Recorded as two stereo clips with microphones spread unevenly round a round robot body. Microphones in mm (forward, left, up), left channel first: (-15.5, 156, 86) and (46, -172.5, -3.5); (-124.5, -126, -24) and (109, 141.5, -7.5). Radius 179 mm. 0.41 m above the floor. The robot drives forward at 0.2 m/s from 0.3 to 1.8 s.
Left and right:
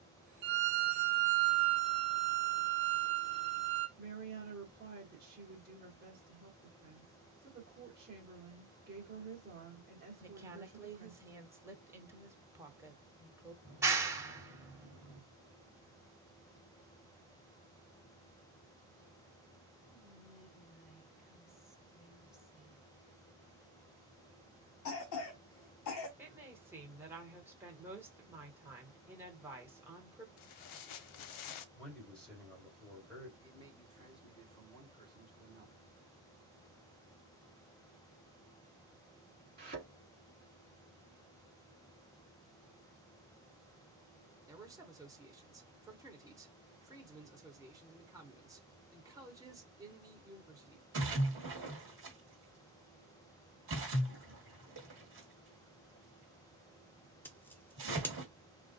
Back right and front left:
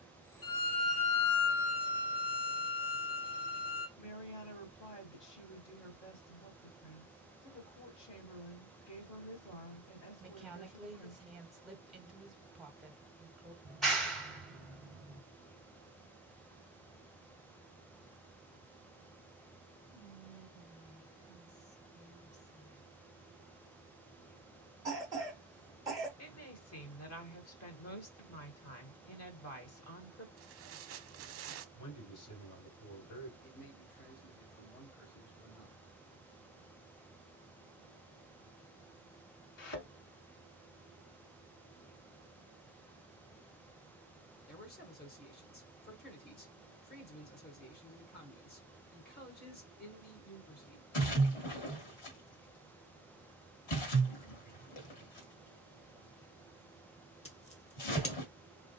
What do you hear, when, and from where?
0.4 s a violin: 90° right, 1.0 m; by 3.9 s 105° right, 1.0 m
4.0 s a woman speaking: 95° right, 1.4 m
10.2 s a woman speaking: 45° right, 0.8 m
13.7 s a clap: 50° right, 0.8 m
19.9 s whispering: 115° right, 0.8 m
24.9 s a cough: 130° left, 0.9 m
26.2 s a woman speaking: 140° right, 1.1 m
30.4 s tearing paper: 85° left, 0.5 m
31.8 s a man speaking: 160° right, 2 m
33.4 s a man speaking: 170° right, 1.4 m
39.6 s a thud: 145° right, 1.3 m
44.5 s a man speaking: 115° right, 0.9 m
50.9 s a splash: 120° right, 1.6 m
57.2 s scissors: 140° right, 0.8 m